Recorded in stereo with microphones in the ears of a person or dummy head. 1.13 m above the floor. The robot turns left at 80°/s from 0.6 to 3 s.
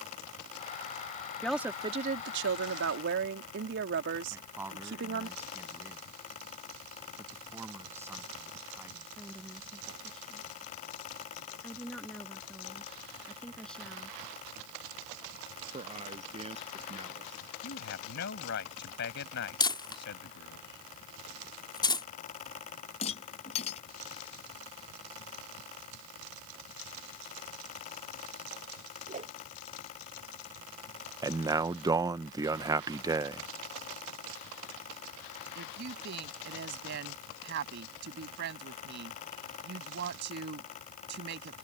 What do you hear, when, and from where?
1.4 s a woman speaking: 5° left; by 5.3 s 120° right
4.3 s a man speaking: 10° right (ahead or behind)
9.2 s a woman speaking: 5° left (ahead or behind)
15.7 s a man speaking: 35° right (ahead or behind)
17.6 s a man speaking: 65° left (ahead or behind)
19.6 s crumpling: 25° left (ahead or behind)
23.0 s a rattle: 35° left (ahead or behind)
29.1 s a whoosh: 40° right (ahead or behind)
31.2 s a man speaking: 15° right (ahead or behind)
35.5 s a woman speaking: 65° right (ahead or behind)